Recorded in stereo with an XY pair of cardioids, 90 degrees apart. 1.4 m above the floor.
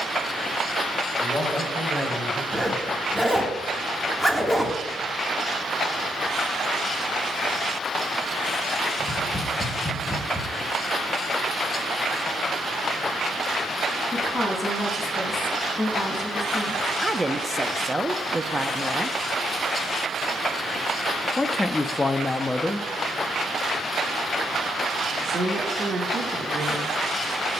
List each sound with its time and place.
1.2 s a man speaking: 15° left, 4 m; by 2.4 s 5° right, 3.5 m
2.5 s a zipper: straight ahead, 1.6 m
9.0 s tapping: 20° left, 4 m
14.1 s a woman speaking: 5° left, 5.5 m
17.0 s a woman speaking: 20° right, 0.8 m
21.4 s a man speaking: 20° left, 0.6 m
25.2 s a woman speaking: 50° right, 1.7 m